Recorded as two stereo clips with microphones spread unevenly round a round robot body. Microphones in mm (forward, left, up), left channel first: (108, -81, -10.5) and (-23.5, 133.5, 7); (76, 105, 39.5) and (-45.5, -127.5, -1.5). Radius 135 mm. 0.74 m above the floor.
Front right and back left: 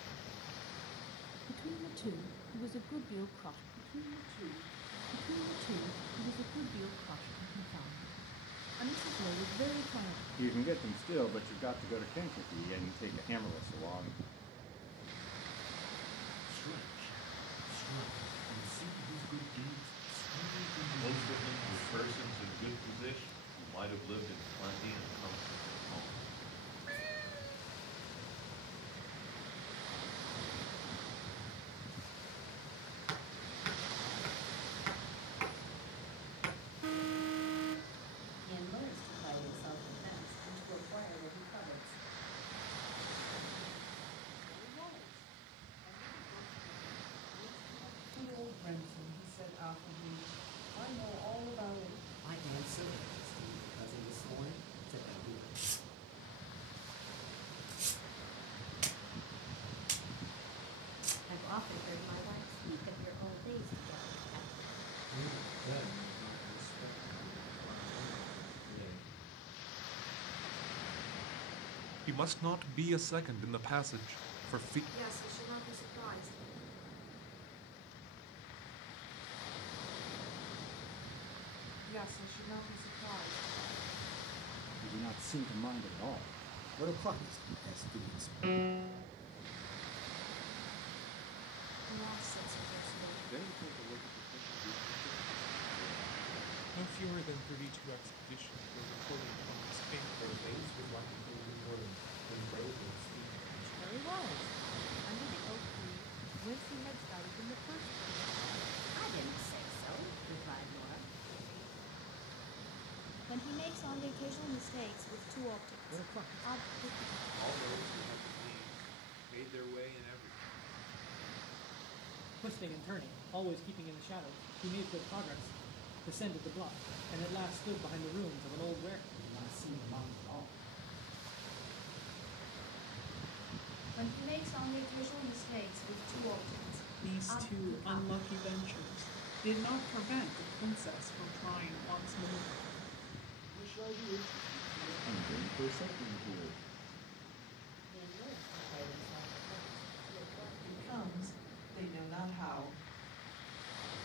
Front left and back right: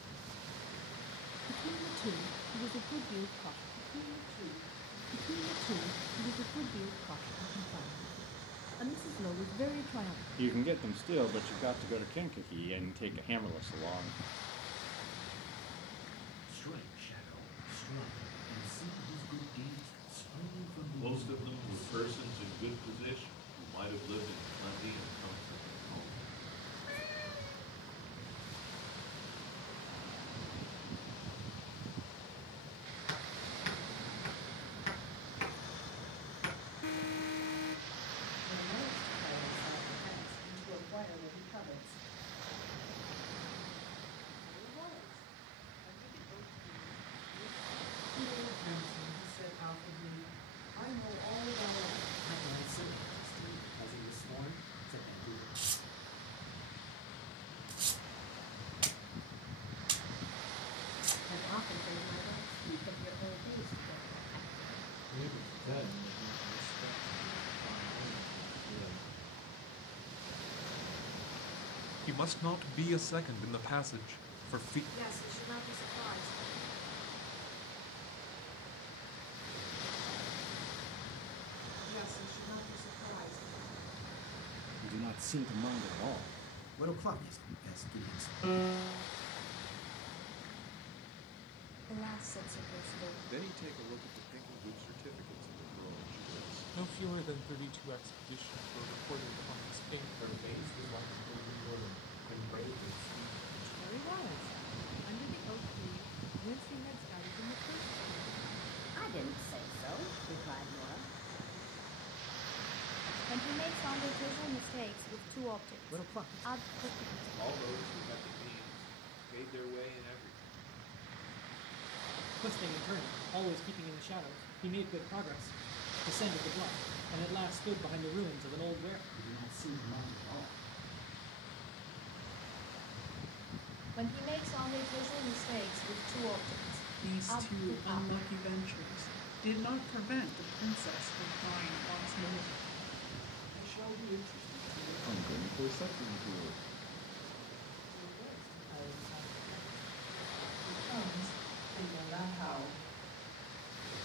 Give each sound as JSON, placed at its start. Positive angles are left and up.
{"t": 1.5, "sound": "a woman speaking", "azimuth_deg": 0, "distance_m": 1.0}
{"t": 3.8, "sound": "a woman speaking", "azimuth_deg": 150, "distance_m": 5.0}
{"t": 5.1, "sound": "a woman speaking", "azimuth_deg": 150, "distance_m": 0.7}
{"t": 10.4, "sound": "a man speaking", "azimuth_deg": -120, "distance_m": 0.8}
{"t": 16.5, "sound": "a man speaking", "azimuth_deg": 100, "distance_m": 1.5}
{"t": 21.0, "sound": "a man speaking", "azimuth_deg": 25, "distance_m": 4.5}
{"t": 26.6, "sound": "a cat meowing", "azimuth_deg": 85, "distance_m": 1.3}
{"t": 33.1, "sound": "hammering", "azimuth_deg": 130, "distance_m": 4.0}
{"t": 36.8, "sound": "an alarm", "azimuth_deg": 110, "distance_m": 1.2}
{"t": 38.4, "sound": "a woman speaking", "azimuth_deg": 120, "distance_m": 4.5}
{"t": 44.5, "sound": "a woman speaking", "azimuth_deg": 0, "distance_m": 2.5}
{"t": 48.1, "sound": "a woman speaking", "azimuth_deg": -175, "distance_m": 3.0}
{"t": 52.2, "sound": "a man speaking", "azimuth_deg": 105, "distance_m": 1.8}
{"t": 55.5, "sound": "tearing paper", "azimuth_deg": 180, "distance_m": 1.6}
{"t": 61.3, "sound": "a woman speaking", "azimuth_deg": 120, "distance_m": 1.3}
{"t": 65.1, "sound": "a man speaking", "azimuth_deg": 100, "distance_m": 3.0}
{"t": 72.1, "sound": "a man speaking", "azimuth_deg": 100, "distance_m": 0.7}
{"t": 74.9, "sound": "a woman speaking", "azimuth_deg": 105, "distance_m": 4.0}
{"t": 81.9, "sound": "a woman speaking", "azimuth_deg": 25, "distance_m": 4.5}
{"t": 84.8, "sound": "a man speaking", "azimuth_deg": -145, "distance_m": 0.7}
{"t": 86.8, "sound": "a man speaking", "azimuth_deg": 50, "distance_m": 1.4}
{"t": 88.4, "sound": "a piano", "azimuth_deg": 110, "distance_m": 0.6}
{"t": 91.9, "sound": "a woman speaking", "azimuth_deg": 150, "distance_m": 1.5}
{"t": 93.3, "sound": "a man speaking", "azimuth_deg": -135, "distance_m": 0.8}
{"t": 96.8, "sound": "a woman speaking", "azimuth_deg": -15, "distance_m": 0.5}
{"t": 100.2, "sound": "a man speaking", "azimuth_deg": 5, "distance_m": 3.5}
{"t": 103.8, "sound": "a woman speaking", "azimuth_deg": 25, "distance_m": 0.5}
{"t": 109.0, "sound": "a woman speaking", "azimuth_deg": 150, "distance_m": 1.4}
{"t": 113.3, "sound": "a woman speaking", "azimuth_deg": -30, "distance_m": 0.8}
{"t": 115.9, "sound": "a man speaking", "azimuth_deg": 170, "distance_m": 0.6}
{"t": 117.4, "sound": "a man speaking", "azimuth_deg": 135, "distance_m": 1.8}
{"t": 122.4, "sound": "a man speaking", "azimuth_deg": -130, "distance_m": 0.9}
{"t": 129.1, "sound": "a man speaking", "azimuth_deg": 130, "distance_m": 5.0}
{"t": 134.0, "sound": "a woman speaking", "azimuth_deg": -25, "distance_m": 1.9}
{"t": 137.0, "sound": "a woman speaking", "azimuth_deg": 0, "distance_m": 1.5}
{"t": 143.5, "sound": "a man speaking", "azimuth_deg": -150, "distance_m": 1.0}
{"t": 145.1, "sound": "a man speaking", "azimuth_deg": 165, "distance_m": 1.1}
{"t": 147.9, "sound": "a woman speaking", "azimuth_deg": 20, "distance_m": 3.0}
{"t": 150.6, "sound": "a woman speaking", "azimuth_deg": 160, "distance_m": 5.0}